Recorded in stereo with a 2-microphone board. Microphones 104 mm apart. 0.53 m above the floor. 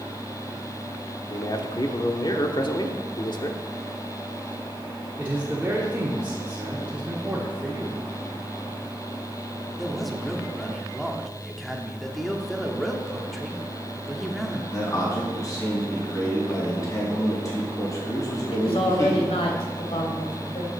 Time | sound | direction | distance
1.3 | a man speaking | 45° left (ahead or behind) | 0.9 m
5.2 | a man speaking | 15° right (ahead or behind) | 1.4 m
9.8 | a man speaking | centre (ahead or behind) | 1.1 m
14.7 | a man speaking | 35° left (ahead or behind) | 4.5 m
18.5 | a man speaking | 70° left (ahead or behind) | 2 m